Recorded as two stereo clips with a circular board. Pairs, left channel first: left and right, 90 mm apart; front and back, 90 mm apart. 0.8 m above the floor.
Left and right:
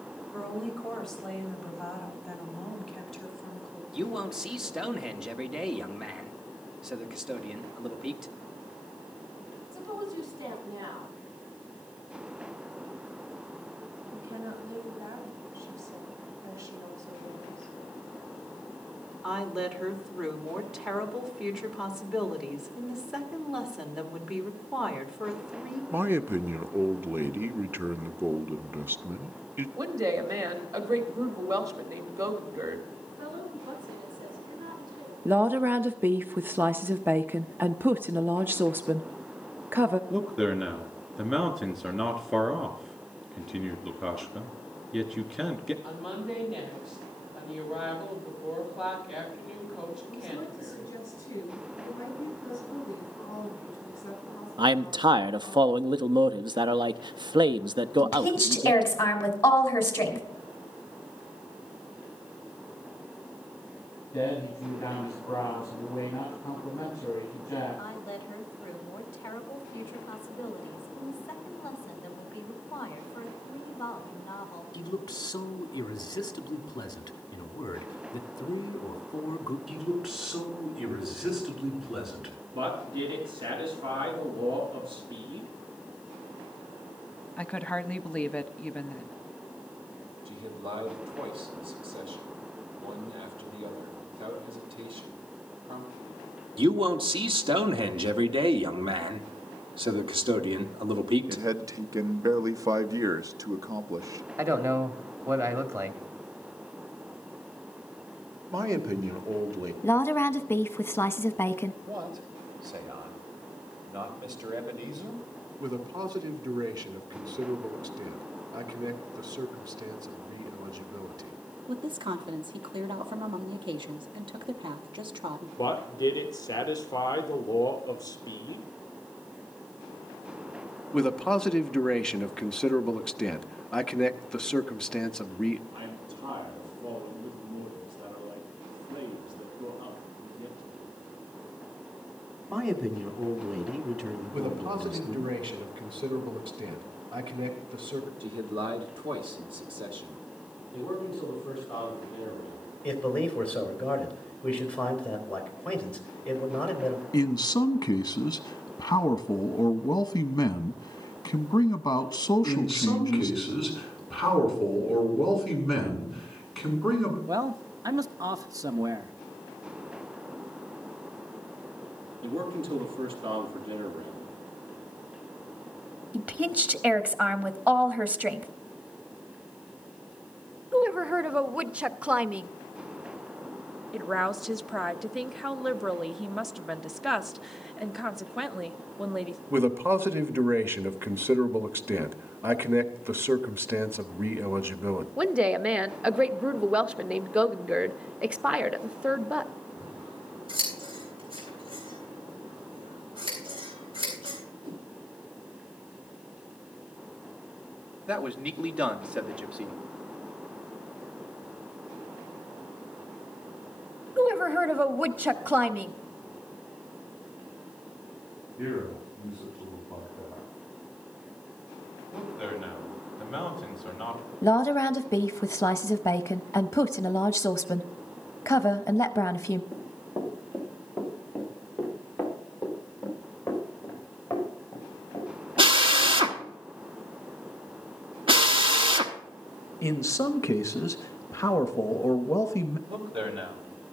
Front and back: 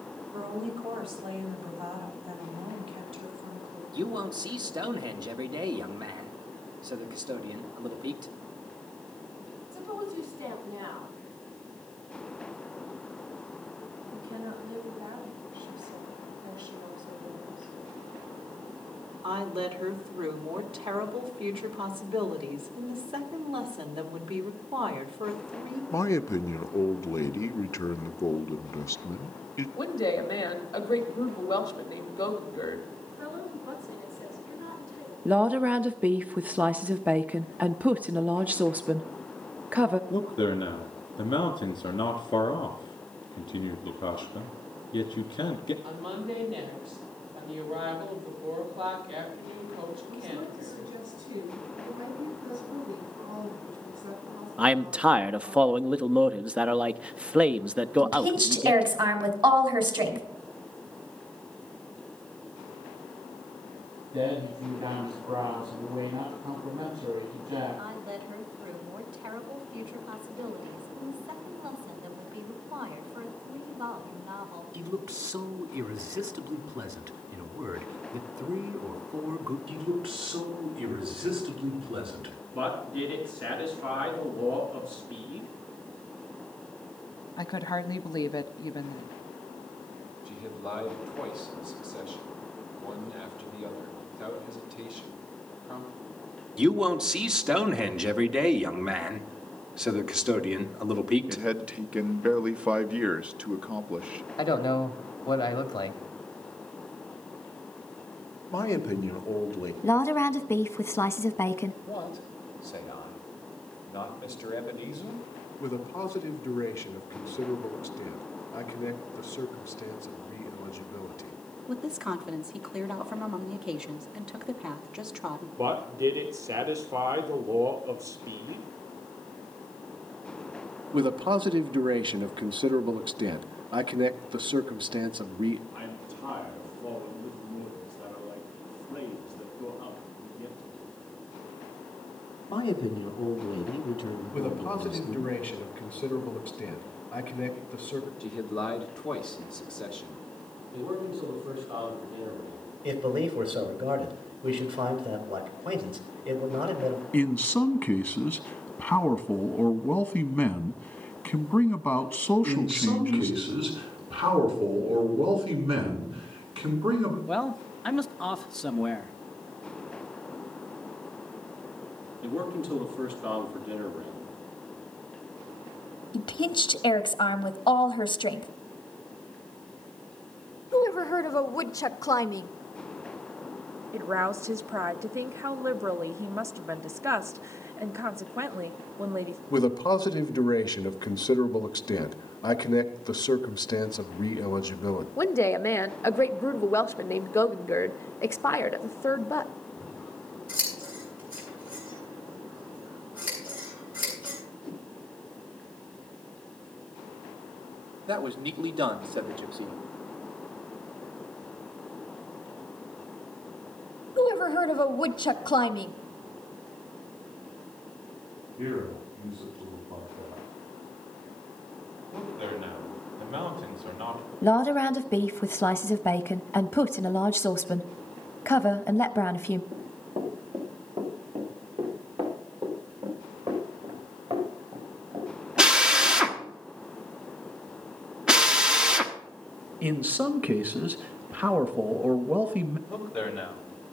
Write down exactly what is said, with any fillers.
Her only course lay in the bravado that alone kept her from... You won't see Stonehenge every day, young man, said the custodian, a little piqued. Suppose you stamp now. You cannot live without it, she said, as she rose her windows. I led her through more terrible future possibilities in the second lesson than would be required for a three... My opinion, old lady, returned the gold investment. It... One day a man, a great brutal Welshman named Gogengerd, lard a round of beef with slices of bacon and put in a large saucepan. Cover... Look there now. The mountains are not far off, continued Lukashka. Yet you can't get... On Monday next, on the arrival of the four o'clock afternoon coach in Canada. I am tired of following little motives that are like flames that go out... Pinched Eric's arm with all her strength. Then he drew down his brows in a way not complimentary to Jack. I led her through more terrible future possibilities in the second lesson that would be required for a three-volume novel. He looked so irresistibly pleasant, in a word, that three or four good... He looked so irresistibly pleasant. But did it satisfy the law of speed? I could hardly believe it, even then. She had lied twice in succession, one after the other. Without hesitation, promptly. You won't see Stonehenge every day, young man, said the custodian, a little piqued. It had taken barely five years to accomplish. I don't know what I look like. My opinion, old lady. Lard a round of beef with slices of bacon. What, say I, not Mister Ebenezer? With a positive duration of considerable extent, I connect the circumstance of re-eligibility. With this confidence, he cleared out from among the occasions and took the path just trodden. But did it satisfy the law of speed? With a positive duration of considerable extent, I connect the circumstance of re... I'm tired of following little motives that are like flames that go out and get my opinion, old lady, returned... With a positive duration of considerable extent, I connect the circumstance... She had lied twice in succession. They worked until the first hour of the interview. If belief were so regarded, we should find that, like acquaintance, it would not have been... In some cases, powerful or wealthy men can bring about social In changes... In some cases, powerful or wealthy men can bring about... Well, I must off somewhere. They worked until the first hour for dinner round. He pinched Eric's arm with all her strength. Who ever heard of a woodchuck climbing? It roused his pride to think how liberally he must have been discussed, and consequently, when Lady... With a positive duration of considerable extent, I connect the circumstance of re-eligibility. One day a man, a great brute of a Welshman named Gogengerd, expired at the third butt. That was neatly done, said the gypsy. Who ever heard of a woodchuck climbing? Here, use it to look like that. Look there now. The mountains are not... Lard a round of beef with slices of bacon and put in a large saucepan. Cover and let brown a few. In some cases, powerful or wealthy men... Look there now.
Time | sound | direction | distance
0.3 | a woman speaking | 175° left | 3 m
3.9 | a man speaking | 170° right | 1.3 m
9.7 | a woman speaking | 140° right | 7 m
14.1 | a woman speaking | 145° right | 4.5 m
19.2 | a woman speaking | 175° right | 2.5 m
25.9 | a man speaking | 35° right | 0.7 m
29.8 | a woman speaking | 45° right | 2 m
33.1 | a woman speaking | 125° right | 10 m
35.2 | a woman speaking | 125° right | 0.6 m
40.1 | a man speaking | 15° right | 1.5 m
45.8 | a woman speaking | 175° right | 5.5 m
50.1 | a woman speaking | 150° left | 7.5 m
54.6 | a man speaking | 105° right | 0.6 m
58.0 | a woman speaking | 150° left | 3.5 m
64.1 | a man speaking | 150° left | 6 m
67.8 | a woman speaking | 150° left | 3 m
74.7 | a man speaking | 130° left | 1.6 m
79.7 | a man speaking | 175° right | 9 m
82.5 | a man speaking | 115° right | 7 m
87.4 | a woman speaking | 15° left | 0.7 m
90.2 | a man speaking | 100° right | 5 m
96.6 | a man speaking | 100° right | 1.4 m
101.3 | a man speaking | 110° right | 0.7 m
104.4 | a man speaking | 35° right | 1.4 m
108.5 | a man speaking | 50° right | 1.7 m
109.8 | a woman speaking | 40° left | 0.8 m
111.8 | a man speaking | 50° right | 3.5 m
115.6 | a man speaking | 55° right | 1.7 m
121.7 | a woman speaking | 100° right | 1.6 m
125.6 | a man speaking | 130° left | 3 m
130.9 | a man speaking | 170° left | 0.8 m
135.7 | a man speaking | 115° right | 7.5 m
142.5 | a man speaking | 25° right | 1.5 m
144.3 | a man speaking | 75° right | 3.5 m
148.2 | a man speaking | 80° right | 1.7 m
150.7 | a man speaking | 175° left | 7 m
152.8 | a man speaking | 165° left | 3.5 m
157.1 | a man speaking | 70° left | 0.8 m
162.4 | a man speaking | straight behind | 7.5 m
167.3 | a man speaking | 80° right | 0.9 m
172.2 | a man speaking | 105° right | 8.5 m
176.1 | a woman speaking | 20° right | 1.0 m
180.7 | a woman speaking | 20° right | 0.6 m
183.9 | a woman speaking | 175° right | 0.7 m
189.5 | a man speaking | 30° right | 1.0 m
195.2 | a woman speaking | 25° right | 0.7 m
199.8 | scissors | 110° right | 9.5 m
204.6 | a whoosh | 80° right | 1.7 m
208.1 | a man speaking | 165° right | 1.3 m
214.2 | a woman speaking | 25° right | 1.1 m
218.6 | a man speaking | 170° right | 5.5 m
222.1 | a man speaking | 175° left | 5 m
224.4 | a woman speaking | 50° left | 0.7 m
229.7 | running footsteps | 155° right | 3.5 m
235.6 | a drill | 100° right | 1.2 m
239.8 | a man speaking | 120° left | 0.9 m
242.9 | a man speaking | 75° right | 4 m